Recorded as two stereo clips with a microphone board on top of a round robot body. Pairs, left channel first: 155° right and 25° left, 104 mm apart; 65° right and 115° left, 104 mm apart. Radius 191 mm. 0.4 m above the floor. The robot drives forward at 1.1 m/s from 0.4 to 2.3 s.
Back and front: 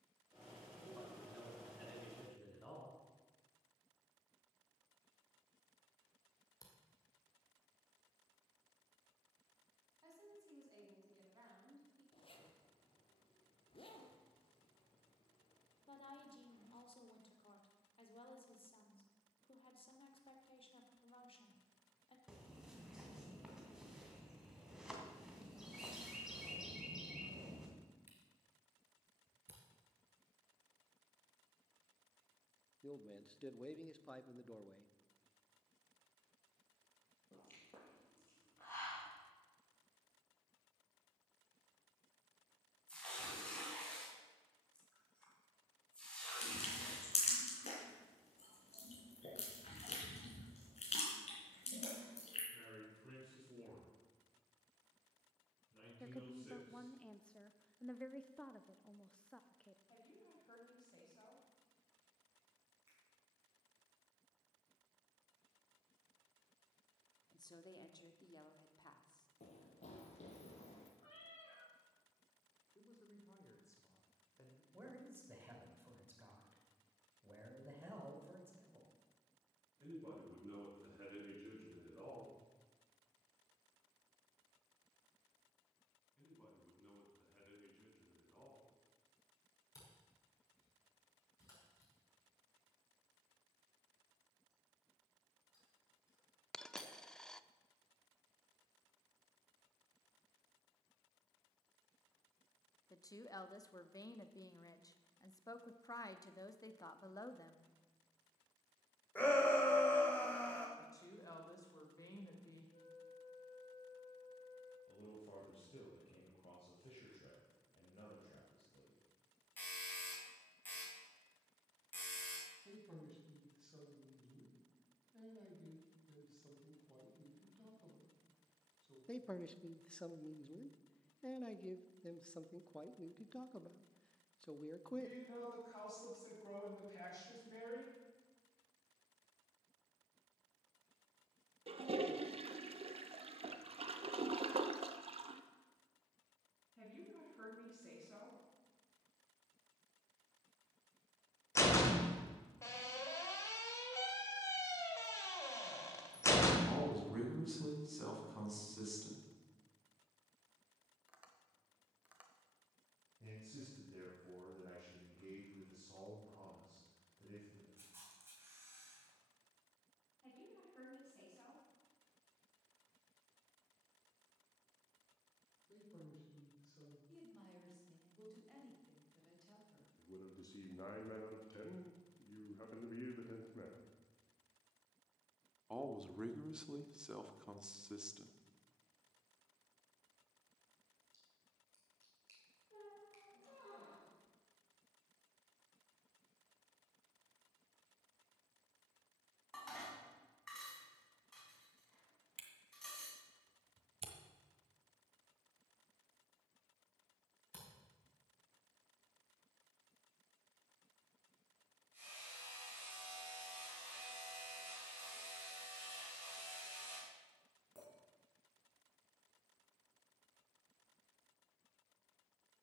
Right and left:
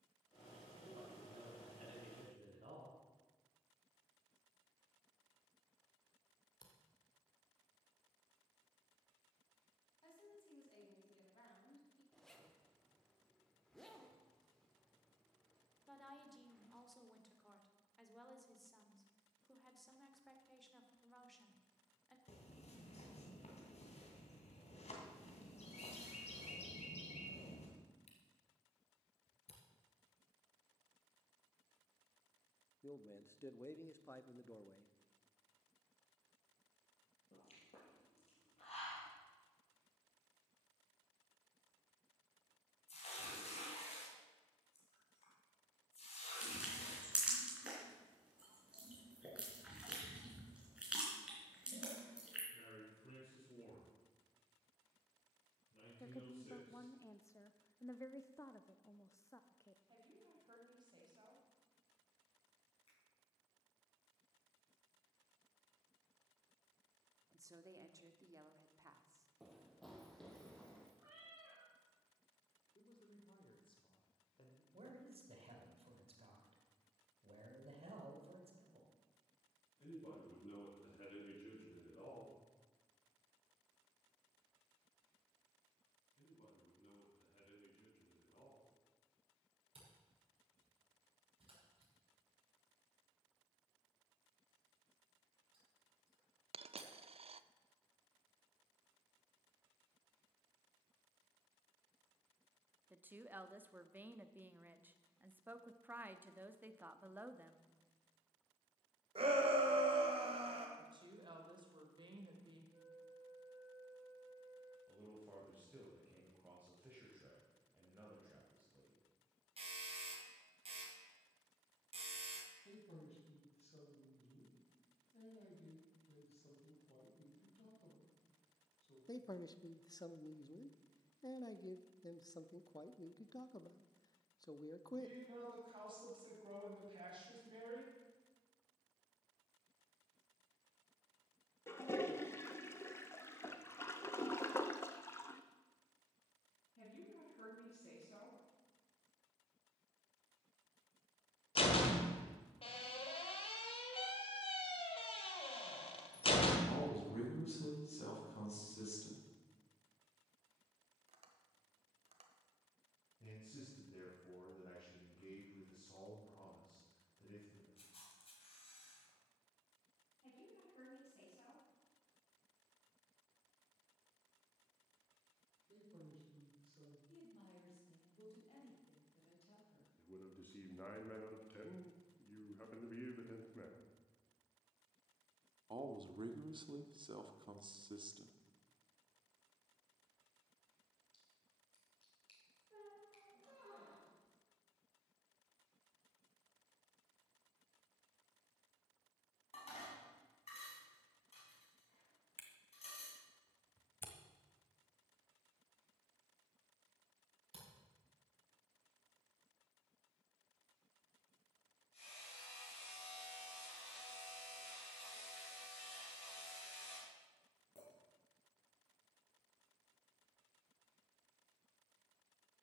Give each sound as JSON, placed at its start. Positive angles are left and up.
{"t": 0.8, "sound": "a man speaking", "azimuth_deg": 100, "distance_m": 5.0}
{"t": 6.6, "sound": "a camera shutter", "azimuth_deg": -110, "distance_m": 2.5}
{"t": 10.0, "sound": "a woman speaking", "azimuth_deg": -30, "distance_m": 4.0}
{"t": 12.1, "sound": "a zipper", "azimuth_deg": -155, "distance_m": 2.0}
{"t": 15.9, "sound": "a woman speaking", "azimuth_deg": -155, "distance_m": 2.0}
{"t": 22.3, "sound": "a bird", "azimuth_deg": -60, "distance_m": 2.5}
{"t": 28.1, "sound": "a camera shutter", "azimuth_deg": -50, "distance_m": 2.0}
{"t": 32.8, "sound": "a man speaking", "azimuth_deg": -90, "distance_m": 0.9}
{"t": 37.3, "sound": "a pop", "azimuth_deg": -85, "distance_m": 5.0}
{"t": 42.9, "sound": "tearing paper", "azimuth_deg": -75, "distance_m": 3.5}
{"t": 46.4, "sound": "crushing", "azimuth_deg": -170, "distance_m": 3.5}
{"t": 52.5, "sound": "a man speaking", "azimuth_deg": -75, "distance_m": 6.5}
{"t": 56.0, "sound": "a woman speaking", "azimuth_deg": -90, "distance_m": 0.8}
{"t": 59.9, "sound": "a woman speaking", "azimuth_deg": 155, "distance_m": 3.0}
{"t": 62.9, "sound": "a finger snap", "azimuth_deg": -45, "distance_m": 6.0}
{"t": 67.3, "sound": "a woman speaking", "azimuth_deg": 165, "distance_m": 1.3}
{"t": 69.4, "sound": "running footsteps", "azimuth_deg": -165, "distance_m": 1.0}
{"t": 71.0, "sound": "a cat meowing", "azimuth_deg": 175, "distance_m": 6.0}
{"t": 72.8, "sound": "a man speaking", "azimuth_deg": -100, "distance_m": 2.0}
{"t": 74.7, "sound": "a man speaking", "azimuth_deg": 95, "distance_m": 3.5}
{"t": 79.8, "sound": "a man speaking", "azimuth_deg": -40, "distance_m": 7.0}
{"t": 86.2, "sound": "a man speaking", "azimuth_deg": -75, "distance_m": 5.0}
{"t": 89.8, "sound": "a camera shutter", "azimuth_deg": 145, "distance_m": 6.0}
{"t": 96.5, "sound": "a dropped coin", "azimuth_deg": 120, "distance_m": 0.6}
{"t": 102.9, "sound": "a woman speaking", "azimuth_deg": 175, "distance_m": 1.1}
{"t": 109.2, "sound": "a shout", "azimuth_deg": 130, "distance_m": 3.5}
{"t": 110.8, "sound": "a woman speaking", "azimuth_deg": 150, "distance_m": 3.0}
{"t": 112.7, "sound": "a flute", "azimuth_deg": 165, "distance_m": 3.5}
{"t": 114.9, "sound": "a man speaking", "azimuth_deg": -175, "distance_m": 3.0}
{"t": 119.6, "sound": "a doorbell", "azimuth_deg": 130, "distance_m": 4.0}
{"t": 122.7, "sound": "a man speaking", "azimuth_deg": -60, "distance_m": 3.5}
{"t": 129.1, "sound": "a man speaking", "azimuth_deg": -85, "distance_m": 0.9}
{"t": 135.0, "sound": "a woman speaking", "azimuth_deg": 150, "distance_m": 3.5}
{"t": 141.7, "sound": "a toilet flushing", "azimuth_deg": 0, "distance_m": 0.8}
{"t": 146.8, "sound": "a woman speaking", "azimuth_deg": -65, "distance_m": 8.0}
{"t": 151.6, "sound": "a door slam", "azimuth_deg": -95, "distance_m": 2.0}
{"t": 156.7, "sound": "a man speaking", "azimuth_deg": -70, "distance_m": 4.0}
{"t": 161.1, "sound": "tapping", "azimuth_deg": 100, "distance_m": 1.2}
{"t": 163.2, "sound": "a man speaking", "azimuth_deg": -30, "distance_m": 4.0}
{"t": 167.8, "sound": "a camera shutter", "azimuth_deg": -45, "distance_m": 3.5}
{"t": 170.2, "sound": "a woman speaking", "azimuth_deg": -80, "distance_m": 5.5}
{"t": 175.7, "sound": "a man speaking", "azimuth_deg": 150, "distance_m": 6.0}
{"t": 177.1, "sound": "a woman speaking", "azimuth_deg": -70, "distance_m": 3.0}
{"t": 180.0, "sound": "a man speaking", "azimuth_deg": -130, "distance_m": 1.7}
{"t": 185.7, "sound": "a man speaking", "azimuth_deg": 105, "distance_m": 1.3}
{"t": 191.1, "sound": "a splash", "azimuth_deg": -40, "distance_m": 3.0}
{"t": 192.7, "sound": "a squeak", "azimuth_deg": 175, "distance_m": 6.0}
{"t": 199.5, "sound": "dishes clattering", "azimuth_deg": -70, "distance_m": 4.0}
{"t": 202.4, "sound": "a camera shutter", "azimuth_deg": 0, "distance_m": 1.4}
{"t": 207.5, "sound": "a camera shutter", "azimuth_deg": 135, "distance_m": 5.5}
{"t": 211.9, "sound": "hammering", "azimuth_deg": -50, "distance_m": 6.0}
{"t": 217.8, "sound": "a clink", "azimuth_deg": -65, "distance_m": 5.0}